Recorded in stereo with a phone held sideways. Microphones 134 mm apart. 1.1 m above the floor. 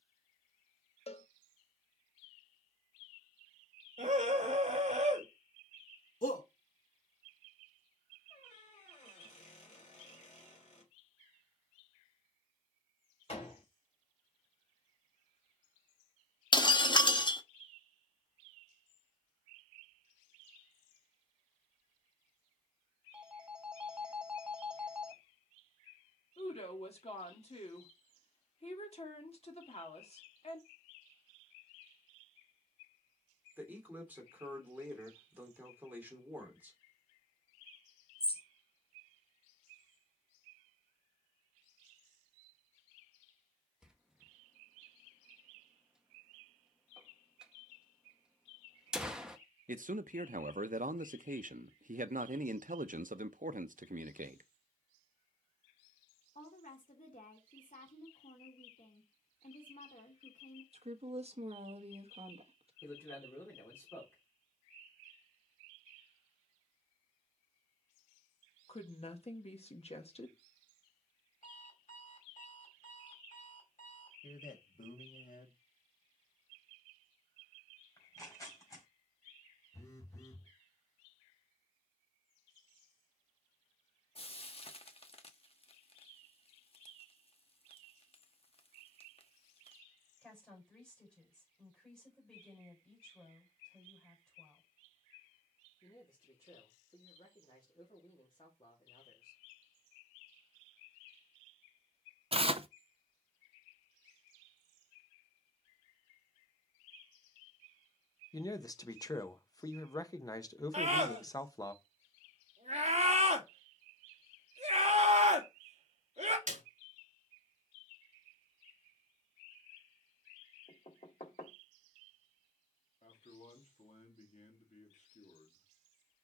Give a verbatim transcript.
Oh! Udo was gone too. He returned to the palace and... The eclipse occurred later than calculation warrants. It soon appeared, however, that on this occasion he had not any intelligence of importance to communicate. All the rest of the day he sat in a corner weeping, and his mother, who came... Scrupulous morality of conduct. He looked around the room and no one spoke. Could nothing be suggested? Hear that booming ahead? Mm-hmm. Cast on three stitches. Increase at the beginning of each row till you have twelve. You know this to be true, for you have recognized overweening self-love in others. You know this to be true, for you have recognized overweening self-love. After lunch, the land began to be obscured.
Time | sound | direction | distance
1.1 | a cowbell | 50° left (ahead or behind) | 0.5 m
4.0 | a scream | 60° right (ahead or behind) | 2 m
6.2 | a shout | 80° left | 1.3 m
8.3 | a squeak | 55° left (ahead or behind) | 2.5 m
13.3 | a door slam | 45° left (ahead or behind) | 3.5 m
16.5 | breaking glass | 35° left (ahead or behind) | 0.6 m
23.1 | a phone ringing | 5° right (ahead or behind) | 0.9 m
26.4 | a woman speaking | 50° left (ahead or behind) | 1.8 m
33.6 | a man speaking | 10° right (ahead or behind) | 2.5 m
38.2 | a bird | 45° left (ahead or behind) | 0.9 m
43.8 | a door slam | 5° right (ahead or behind) | 0.9 m
49.7 | a man speaking | 80° right | 0.6 m
56.4 | a woman speaking | 75° left (ahead or behind) | 2 m
60.7 | a woman speaking | 50° right (ahead or behind) | 1.2 m
62.8 | a man speaking | 15° left (ahead or behind) | 3.5 m
68.7 | a woman speaking | 50° left (ahead or behind) | 1.6 m
71.4 | an alarm clock | 75° left (ahead or behind) | 2.5 m
74.2 | a man speaking | 80° left | 1.6 m
78.0 | tearing paper | 25° left (ahead or behind) | 4.5 m
79.7 | a phone buzzing | 25° left (ahead or behind) | 1.3 m
84.2 | frying | 45° left (ahead or behind) | 0.9 m
90.2 | a woman speaking | 5° left (ahead or behind) | 4.5 m
95.8 | a man speaking | 40° left (ahead or behind) | 3 m
102.3 | tearing paper | 45° right (ahead or behind) | 0.5 m
108.3 | a man speaking | 25° left (ahead or behind) | 0.8 m
110.7 | a scream | 55° right (ahead or behind) | 2 m
116.5 | a snare drum | 65° right (ahead or behind) | 2 m
120.7 | knocking | 65° left (ahead or behind) | 2 m
123.0 | a man speaking | 60° left (ahead or behind) | 1.8 m